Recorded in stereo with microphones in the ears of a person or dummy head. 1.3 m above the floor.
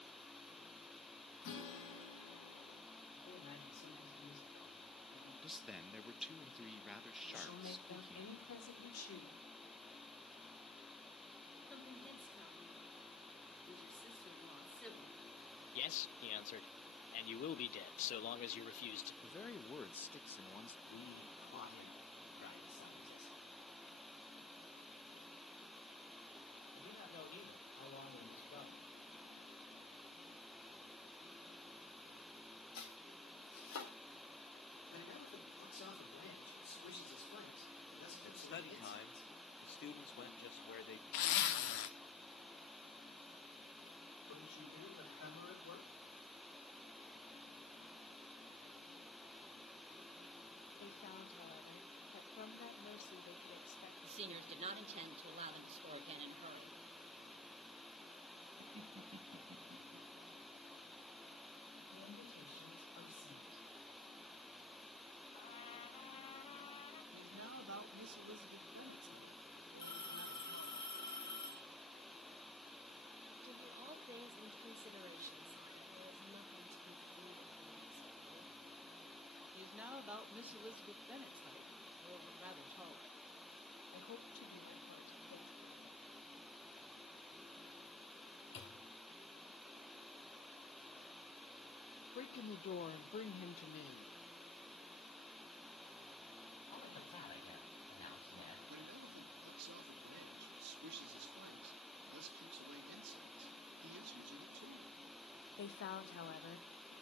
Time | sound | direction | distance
1.4 | a guitar | 80° left | 6 m
3.1 | a man speaking | 55° left (ahead or behind) | 4.5 m
5.4 | a man speaking | centre (ahead or behind) | 1.2 m
7.2 | a woman speaking | 80° left | 3.5 m
11.7 | a woman speaking | 5° left (ahead or behind) | 2.5 m
15.8 | a man speaking | 45° left (ahead or behind) | 0.7 m
19.2 | a man speaking | 5° left (ahead or behind) | 0.5 m
20.9 | a man speaking | 65° left (ahead or behind) | 4 m
26.7 | a man speaking | 45° left (ahead or behind) | 4.5 m
32.8 | chopping | 80° left | 4.5 m
34.9 | a man speaking | 55° left (ahead or behind) | 4.5 m
38.2 | a man speaking | 50° left (ahead or behind) | 1.0 m
41.1 | a zipper | 65° left (ahead or behind) | 1.4 m
44.3 | a man speaking | 85° left | 6 m
50.8 | a woman speaking | 45° left (ahead or behind) | 1.6 m
54.0 | a woman speaking | 35° right (ahead or behind) | 1.2 m
58.6 | laughter | 35° right (ahead or behind) | 0.8 m
61.9 | a woman speaking | 40° left (ahead or behind) | 5.5 m
65.3 | a trumpet | 30° left (ahead or behind) | 1.4 m
67.1 | a woman speaking | 80° right | 1.5 m
69.8 | a phone ringing | 20° left (ahead or behind) | 2.5 m
73.4 | a woman speaking | 15° right (ahead or behind) | 1.6 m
79.5 | a woman speaking | 5° right (ahead or behind) | 1.6 m
83.9 | a woman speaking | 75° left (ahead or behind) | 2.5 m
88.5 | a thud | 30° left (ahead or behind) | 3 m
92.2 | a woman speaking | 45° left (ahead or behind) | 0.8 m
96.7 | a man speaking | 25° left (ahead or behind) | 6 m
98.7 | a man speaking | 60° right (ahead or behind) | 1.8 m
105.6 | a woman speaking | 60° left (ahead or behind) | 1.3 m